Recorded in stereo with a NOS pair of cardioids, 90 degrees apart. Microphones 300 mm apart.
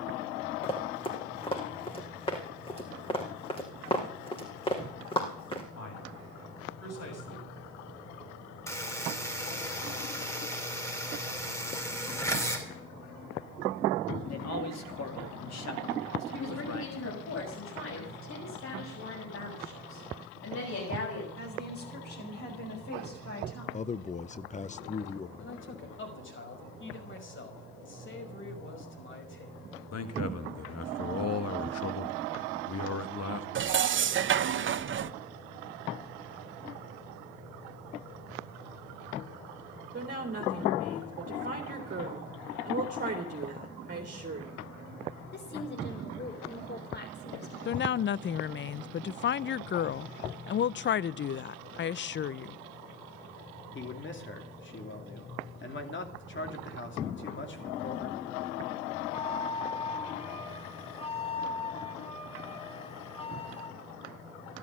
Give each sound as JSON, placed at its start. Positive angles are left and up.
{"t": 0.6, "sound": "running footsteps", "azimuth_deg": 20, "distance_m": 4.0}
{"t": 5.8, "sound": "a man speaking", "azimuth_deg": 55, "distance_m": 7.5}
{"t": 8.7, "sound": "a buzzer", "azimuth_deg": 10, "distance_m": 4.5}
{"t": 14.2, "sound": "a man speaking", "azimuth_deg": 60, "distance_m": 3.0}
{"t": 16.3, "sound": "a woman speaking", "azimuth_deg": 55, "distance_m": 7.5}
{"t": 21.4, "sound": "a woman speaking", "azimuth_deg": 55, "distance_m": 6.0}
{"t": 23.7, "sound": "a man speaking", "azimuth_deg": 25, "distance_m": 0.6}
{"t": 25.4, "sound": "a man speaking", "azimuth_deg": 40, "distance_m": 5.5}
{"t": 29.9, "sound": "a man speaking", "azimuth_deg": 55, "distance_m": 1.9}
{"t": 33.5, "sound": "dishes clattering", "azimuth_deg": -40, "distance_m": 0.7}
{"t": 39.9, "sound": "a woman speaking", "azimuth_deg": -35, "distance_m": 3.0}
{"t": 45.3, "sound": "a woman speaking", "azimuth_deg": 35, "distance_m": 5.0}
{"t": 47.6, "sound": "a woman speaking", "azimuth_deg": 40, "distance_m": 0.5}
{"t": 53.8, "sound": "a man speaking", "azimuth_deg": 40, "distance_m": 3.0}
{"t": 59.1, "sound": "a flute", "azimuth_deg": 20, "distance_m": 5.0}